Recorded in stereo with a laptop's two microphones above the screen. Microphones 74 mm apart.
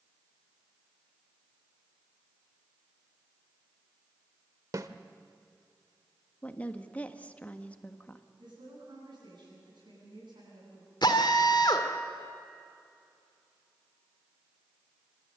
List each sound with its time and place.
4.7 s a snare drum: 50° right (ahead or behind), 1.2 m
6.4 s a woman speaking: 20° left (ahead or behind), 1.5 m
8.4 s a woman speaking: 85° right, 9.5 m
11.0 s a drill: 75° left (ahead or behind), 1.8 m